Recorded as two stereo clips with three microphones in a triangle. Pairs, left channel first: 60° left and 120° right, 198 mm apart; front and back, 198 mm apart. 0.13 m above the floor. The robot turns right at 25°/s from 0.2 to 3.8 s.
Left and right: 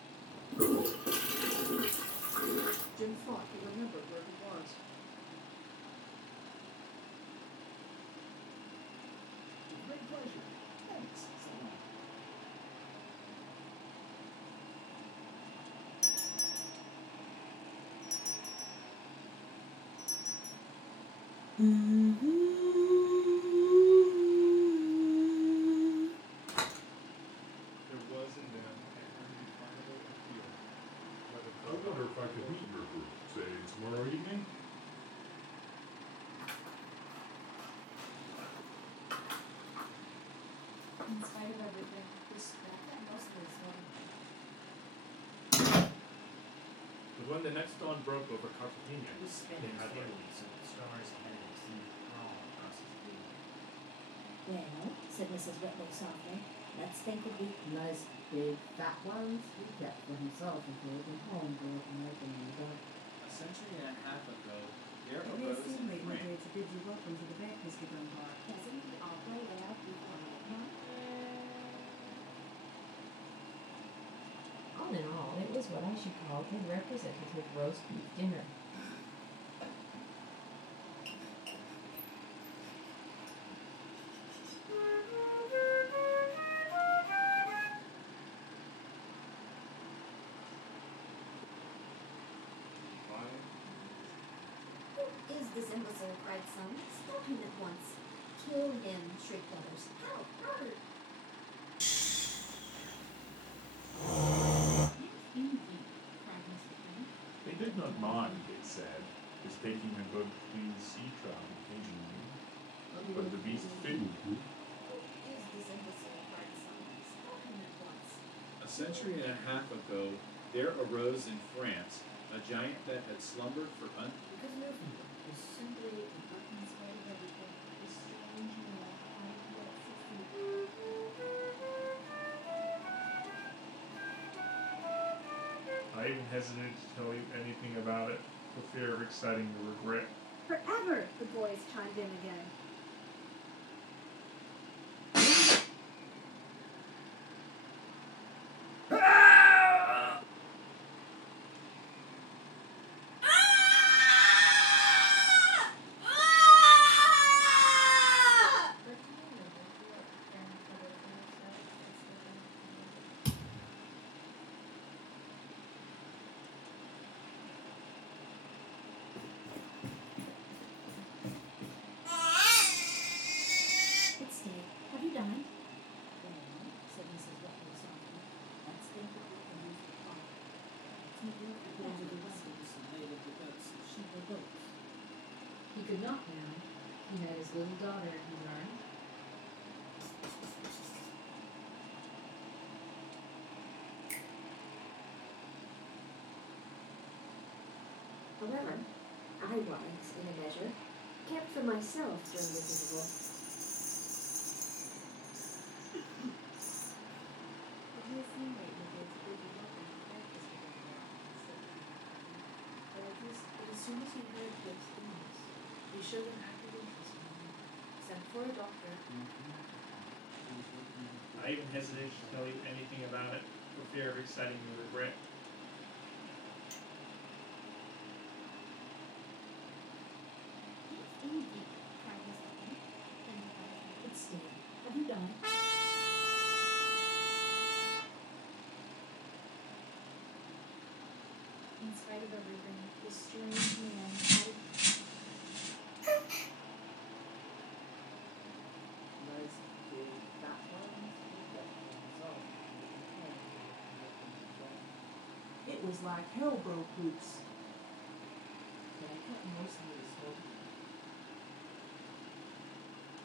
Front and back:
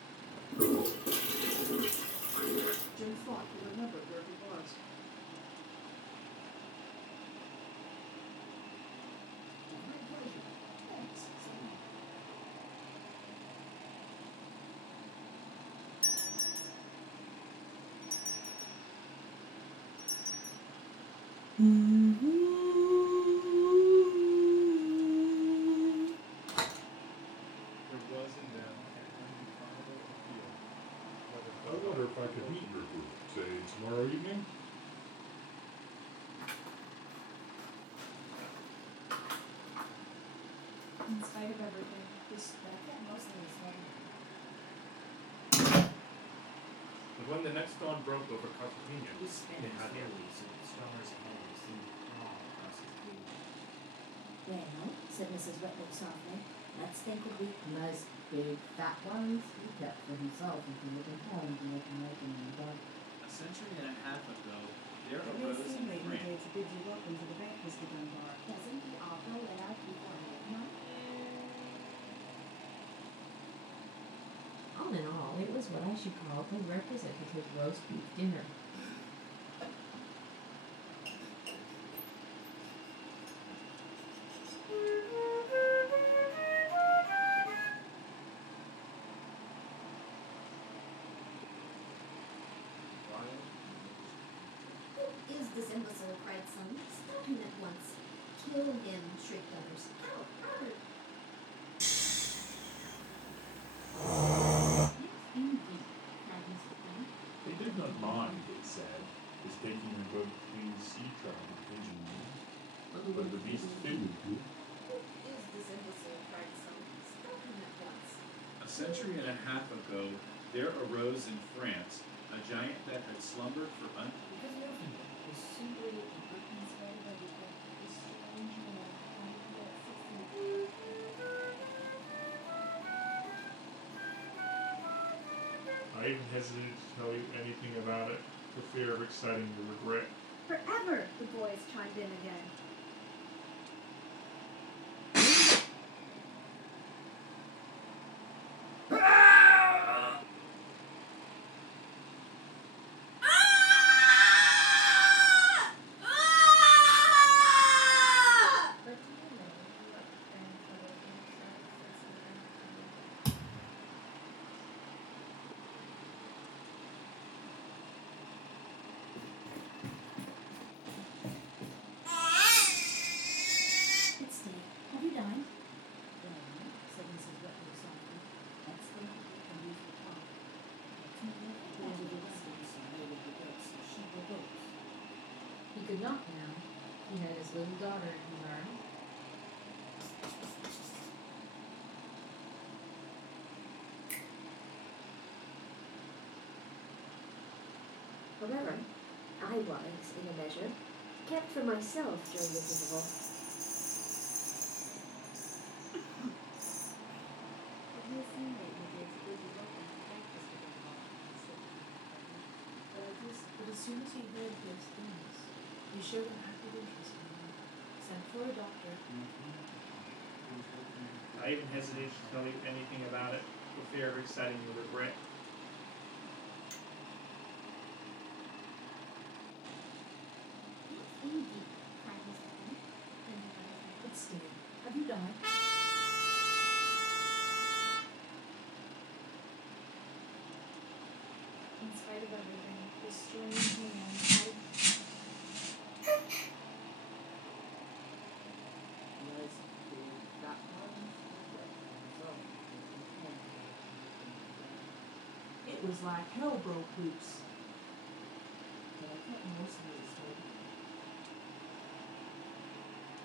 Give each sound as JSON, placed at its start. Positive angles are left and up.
{"t": 0.5, "sound": "a toilet flushing", "azimuth_deg": -50, "distance_m": 0.8}
{"t": 3.0, "sound": "a woman speaking", "azimuth_deg": 25, "distance_m": 1.5}
{"t": 9.7, "sound": "a man speaking", "azimuth_deg": 60, "distance_m": 1.5}
{"t": 16.0, "sound": "a doorbell", "azimuth_deg": 5, "distance_m": 1.6}
{"t": 21.6, "sound": "singing", "azimuth_deg": 150, "distance_m": 0.5}
{"t": 26.5, "sound": "a door slam", "azimuth_deg": 5, "distance_m": 0.7}
{"t": 27.9, "sound": "a man speaking", "azimuth_deg": -155, "distance_m": 1.5}
{"t": 31.7, "sound": "a man speaking", "azimuth_deg": 170, "distance_m": 1.6}
{"t": 36.4, "sound": "scissors", "azimuth_deg": 25, "distance_m": 1.4}
{"t": 41.1, "sound": "a woman speaking", "azimuth_deg": 95, "distance_m": 1.3}
{"t": 42.6, "sound": "a woman speaking", "azimuth_deg": 40, "distance_m": 2.0}
{"t": 45.5, "sound": "a door slam", "azimuth_deg": 50, "distance_m": 0.8}
{"t": 47.2, "sound": "a man speaking", "azimuth_deg": 35, "distance_m": 1.5}
{"t": 49.1, "sound": "a man speaking", "azimuth_deg": 155, "distance_m": 1.6}
{"t": 54.5, "sound": "a woman speaking", "azimuth_deg": 50, "distance_m": 1.8}
{"t": 57.6, "sound": "a woman speaking", "azimuth_deg": 115, "distance_m": 1.5}
{"t": 63.2, "sound": "a man speaking", "azimuth_deg": 90, "distance_m": 1.1}
{"t": 65.2, "sound": "a woman speaking", "azimuth_deg": 160, "distance_m": 2.0}
{"t": 68.5, "sound": "a woman speaking", "azimuth_deg": 80, "distance_m": 1.2}
{"t": 70.8, "sound": "a violin", "azimuth_deg": 180, "distance_m": 1.1}
{"t": 74.8, "sound": "a woman speaking", "azimuth_deg": 175, "distance_m": 2.0}
{"t": 78.7, "sound": "chopping", "azimuth_deg": 105, "distance_m": 1.6}
{"t": 84.7, "sound": "a flute", "azimuth_deg": 40, "distance_m": 1.0}
{"t": 92.8, "sound": "a man speaking", "azimuth_deg": 60, "distance_m": 1.7}
{"t": 95.0, "sound": "a woman speaking", "azimuth_deg": 125, "distance_m": 2.0}
{"t": 101.8, "sound": "snoring", "azimuth_deg": 100, "distance_m": 0.7}
{"t": 105.0, "sound": "a woman speaking", "azimuth_deg": 20, "distance_m": 1.8}
{"t": 107.5, "sound": "a man speaking", "azimuth_deg": 145, "distance_m": 1.4}
{"t": 112.9, "sound": "a man speaking", "azimuth_deg": -85, "distance_m": 1.1}
{"t": 114.9, "sound": "a woman speaking", "azimuth_deg": 105, "distance_m": 1.9}
{"t": 118.6, "sound": "a man speaking", "azimuth_deg": 100, "distance_m": 1.9}
{"t": 124.3, "sound": "a man speaking", "azimuth_deg": 45, "distance_m": 2.0}
{"t": 126.5, "sound": "a woman speaking", "azimuth_deg": 40, "distance_m": 1.9}
{"t": 130.3, "sound": "a flute", "azimuth_deg": 155, "distance_m": 0.6}
{"t": 135.9, "sound": "a man speaking", "azimuth_deg": -175, "distance_m": 1.6}
{"t": 140.5, "sound": "a woman speaking", "azimuth_deg": -25, "distance_m": 1.5}
{"t": 145.1, "sound": "a drill", "azimuth_deg": -5, "distance_m": 1.2}
{"t": 148.9, "sound": "a scream", "azimuth_deg": 145, "distance_m": 1.2}
{"t": 153.2, "sound": "a scream", "azimuth_deg": 90, "distance_m": 1.6}
{"t": 158.8, "sound": "a woman speaking", "azimuth_deg": 80, "distance_m": 1.7}
{"t": 163.2, "sound": "a thud", "azimuth_deg": 75, "distance_m": 1.4}
{"t": 169.2, "sound": "running footsteps", "azimuth_deg": -25, "distance_m": 0.7}
{"t": 172.1, "sound": "a baby crying", "azimuth_deg": 180, "distance_m": 1.5}
{"t": 174.2, "sound": "a woman speaking", "azimuth_deg": -170, "distance_m": 1.4}
{"t": 176.2, "sound": "a woman speaking", "azimuth_deg": 45, "distance_m": 1.2}
{"t": 181.7, "sound": "a man speaking", "azimuth_deg": -165, "distance_m": 1.5}
{"t": 185.8, "sound": "a woman speaking", "azimuth_deg": 100, "distance_m": 1.7}
{"t": 190.0, "sound": "writing", "azimuth_deg": 90, "distance_m": 1.6}
{"t": 194.1, "sound": "a finger snap", "azimuth_deg": -65, "distance_m": 0.8}
{"t": 198.4, "sound": "a woman speaking", "azimuth_deg": 30, "distance_m": 1.5}
{"t": 202.2, "sound": "a rattle", "azimuth_deg": -150, "distance_m": 1.0}
{"t": 205.9, "sound": "a cough", "azimuth_deg": 75, "distance_m": 1.1}
{"t": 207.9, "sound": "a woman speaking", "azimuth_deg": 30, "distance_m": 2.0}
{"t": 213.6, "sound": "a woman speaking", "azimuth_deg": 140, "distance_m": 1.8}
{"t": 219.1, "sound": "a man speaking", "azimuth_deg": 140, "distance_m": 1.2}
{"t": 221.4, "sound": "a man speaking", "azimuth_deg": 110, "distance_m": 1.8}
{"t": 226.7, "sound": "a finger snap", "azimuth_deg": 50, "distance_m": 2.0}
{"t": 230.9, "sound": "a woman speaking", "azimuth_deg": 85, "distance_m": 1.3}
{"t": 234.0, "sound": "a woman speaking", "azimuth_deg": 90, "distance_m": 1.9}
{"t": 235.4, "sound": "a trumpet", "azimuth_deg": 135, "distance_m": 1.2}
{"t": 241.8, "sound": "a woman speaking", "azimuth_deg": 175, "distance_m": 1.6}
{"t": 243.5, "sound": "a bird", "azimuth_deg": 115, "distance_m": 2.5}
{"t": 246.0, "sound": "a gasp", "azimuth_deg": 150, "distance_m": 1.9}
{"t": 249.2, "sound": "a woman speaking", "azimuth_deg": 115, "distance_m": 1.6}
{"t": 255.7, "sound": "a woman speaking", "azimuth_deg": -105, "distance_m": 1.1}
{"t": 259.0, "sound": "a woman speaking", "azimuth_deg": -120, "distance_m": 1.1}